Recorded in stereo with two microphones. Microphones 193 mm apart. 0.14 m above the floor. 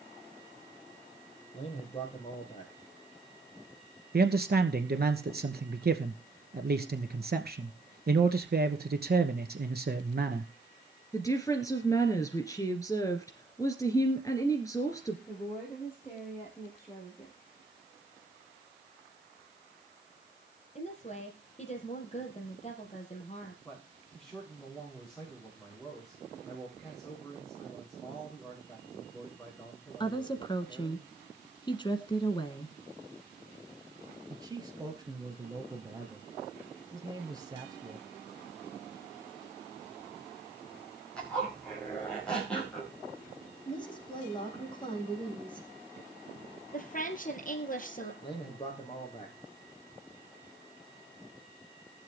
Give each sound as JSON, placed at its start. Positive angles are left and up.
{"t": 1.5, "sound": "a man speaking", "side_deg": 30, "distance_m": 3.0}
{"t": 4.1, "sound": "a man speaking", "side_deg": -55, "distance_m": 1.9}
{"t": 11.1, "sound": "a woman speaking", "side_deg": 15, "distance_m": 1.9}
{"t": 15.3, "sound": "a woman speaking", "side_deg": 15, "distance_m": 5.0}
{"t": 20.8, "sound": "a woman speaking", "side_deg": 35, "distance_m": 4.0}
{"t": 23.6, "sound": "a man speaking", "side_deg": 0, "distance_m": 9.5}
{"t": 30.0, "sound": "a woman speaking", "side_deg": 25, "distance_m": 1.1}
{"t": 34.3, "sound": "a man speaking", "side_deg": -20, "distance_m": 2.5}
{"t": 41.2, "sound": "a zipper", "side_deg": 5, "distance_m": 6.5}
{"t": 43.6, "sound": "a woman speaking", "side_deg": 25, "distance_m": 7.5}
{"t": 46.7, "sound": "a woman speaking", "side_deg": 45, "distance_m": 3.0}
{"t": 48.2, "sound": "a man speaking", "side_deg": 25, "distance_m": 4.5}